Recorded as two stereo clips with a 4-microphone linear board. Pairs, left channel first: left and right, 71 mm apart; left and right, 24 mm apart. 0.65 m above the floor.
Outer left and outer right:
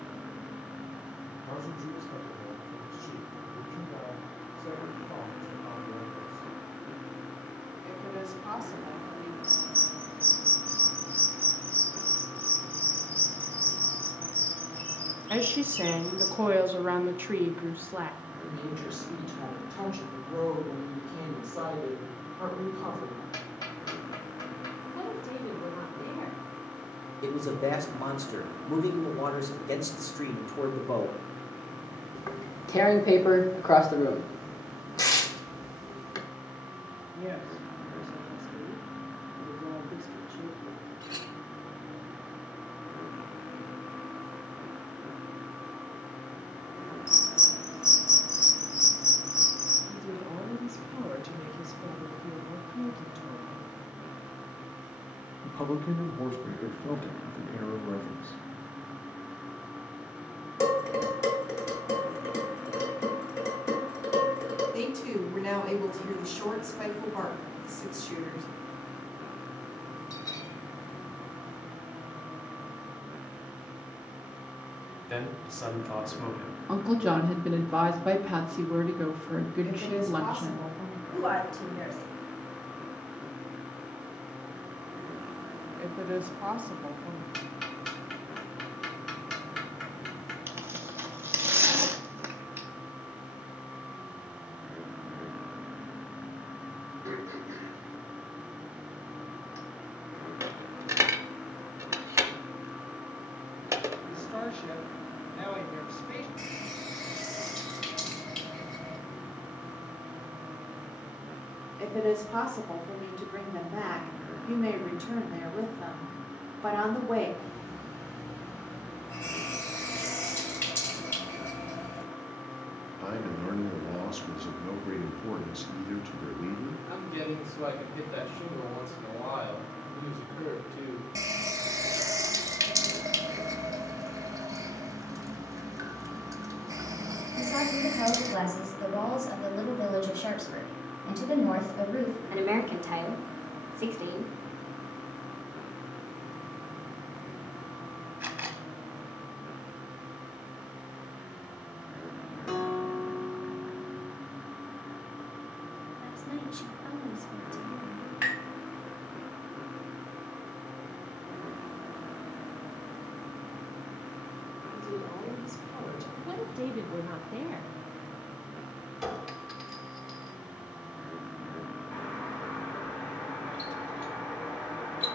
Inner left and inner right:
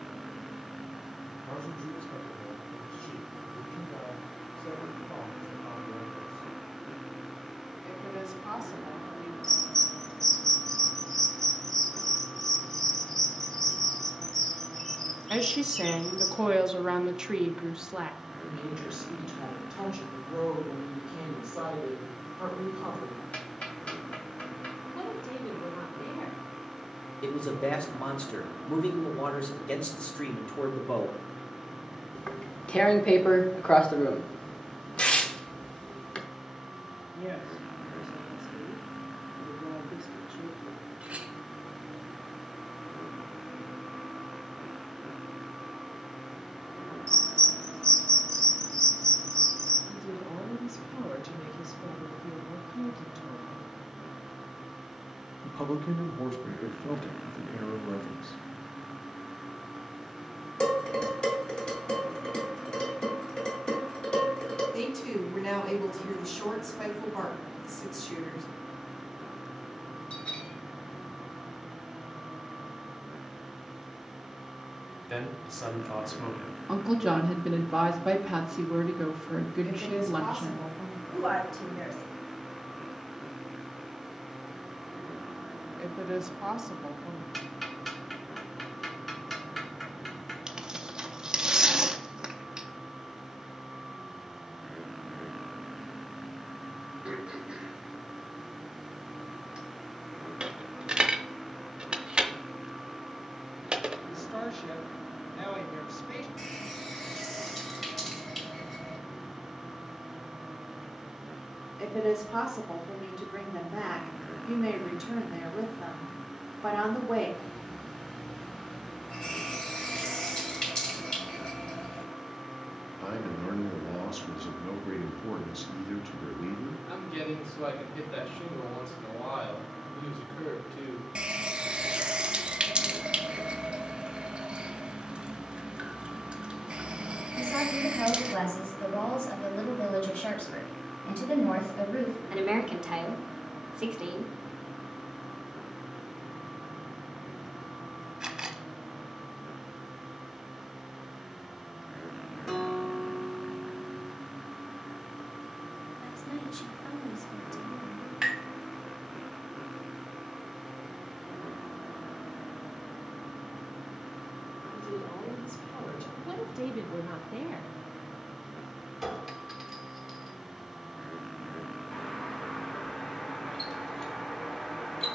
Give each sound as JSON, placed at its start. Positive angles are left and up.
{"t": 1.4, "sound": "a man speaking", "side_deg": 50, "distance_m": 1.3}
{"t": 7.8, "sound": "a woman speaking", "side_deg": -10, "distance_m": 1.6}
{"t": 9.4, "sound": "a bird", "side_deg": 20, "distance_m": 0.8}
{"t": 15.3, "sound": "a woman speaking", "side_deg": -30, "distance_m": 0.6}
{"t": 18.4, "sound": "a woman speaking", "side_deg": -15, "distance_m": 2.5}
{"t": 23.3, "sound": "ticking", "side_deg": 75, "distance_m": 2.5}
{"t": 24.9, "sound": "a woman speaking", "side_deg": 35, "distance_m": 2.0}
{"t": 27.2, "sound": "a man speaking", "side_deg": 55, "distance_m": 1.3}
{"t": 32.1, "sound": "tearing paper", "side_deg": 60, "distance_m": 0.7}
{"t": 37.1, "sound": "a woman speaking", "side_deg": -15, "distance_m": 0.7}
{"t": 41.0, "sound": "a clink", "side_deg": -80, "distance_m": 0.7}
{"t": 47.1, "sound": "a bird", "side_deg": 40, "distance_m": 0.8}
{"t": 49.9, "sound": "a woman speaking", "side_deg": -10, "distance_m": 0.7}
{"t": 55.4, "sound": "a man speaking", "side_deg": 25, "distance_m": 0.8}
{"t": 60.6, "sound": "dishes clattering", "side_deg": 45, "distance_m": 2.5}
{"t": 64.7, "sound": "a woman speaking", "side_deg": 15, "distance_m": 2.5}
{"t": 70.1, "sound": "a bell", "side_deg": 60, "distance_m": 1.9}
{"t": 75.1, "sound": "a man speaking", "side_deg": 10, "distance_m": 1.8}
{"t": 76.7, "sound": "a woman speaking", "side_deg": -10, "distance_m": 0.6}
{"t": 79.6, "sound": "a woman speaking", "side_deg": 5, "distance_m": 1.9}
{"t": 81.1, "sound": "a woman speaking", "side_deg": 10, "distance_m": 3.5}
{"t": 85.8, "sound": "a woman speaking", "side_deg": -25, "distance_m": 0.5}
{"t": 87.3, "sound": "ticking", "side_deg": 5, "distance_m": 2.0}
{"t": 90.5, "sound": "tearing paper", "side_deg": -35, "distance_m": 0.6}
{"t": 97.0, "sound": "throat clearing", "side_deg": -45, "distance_m": 2.0}
{"t": 100.4, "sound": "a dropped coin", "side_deg": -45, "distance_m": 0.6}
{"t": 104.1, "sound": "a woman speaking", "side_deg": 15, "distance_m": 1.1}
{"t": 106.4, "sound": "a running tap", "side_deg": 10, "distance_m": 2.5}
{"t": 111.8, "sound": "a woman speaking", "side_deg": 0, "distance_m": 1.0}
{"t": 117.4, "sound": "a running tap", "side_deg": 35, "distance_m": 2.0}
{"t": 123.0, "sound": "a man speaking", "side_deg": 5, "distance_m": 0.8}
{"t": 126.9, "sound": "a man speaking", "side_deg": 40, "distance_m": 2.0}
{"t": 131.2, "sound": "a running tap", "side_deg": -50, "distance_m": 0.6}
{"t": 137.4, "sound": "a woman speaking", "side_deg": 65, "distance_m": 3.0}
{"t": 142.3, "sound": "a woman speaking", "side_deg": -35, "distance_m": 1.1}
{"t": 148.2, "sound": "a camera shutter", "side_deg": -30, "distance_m": 1.0}
{"t": 152.5, "sound": "a guitar", "side_deg": 10, "distance_m": 1.4}
{"t": 156.0, "sound": "a woman speaking", "side_deg": 15, "distance_m": 1.2}
{"t": 158.2, "sound": "tapping", "side_deg": -25, "distance_m": 2.0}
{"t": 164.7, "sound": "a woman speaking", "side_deg": 65, "distance_m": 2.5}
{"t": 166.2, "sound": "a woman speaking", "side_deg": -15, "distance_m": 0.5}
{"t": 169.0, "sound": "a clink", "side_deg": -5, "distance_m": 0.9}
{"t": 171.9, "sound": "a doorbell", "side_deg": 30, "distance_m": 3.0}